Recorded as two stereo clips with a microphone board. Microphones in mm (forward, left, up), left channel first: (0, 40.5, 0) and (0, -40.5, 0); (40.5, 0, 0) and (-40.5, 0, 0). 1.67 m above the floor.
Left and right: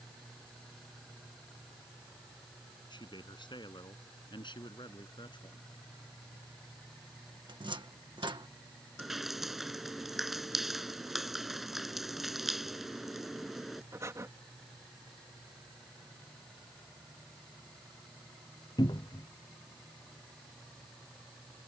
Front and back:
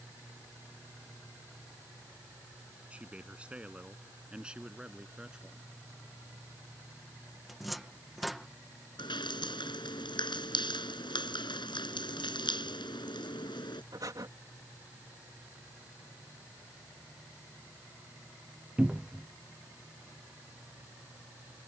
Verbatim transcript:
She bade her stay a little, and she would readily fetch one.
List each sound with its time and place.
2.9 s a man speaking: 105° left; by 5.7 s 100° left
7.5 s a cupboard door: 90° right
9.0 s dripping: 5° right
13.9 s breathing: 140° right
18.8 s a cupboard door: 105° left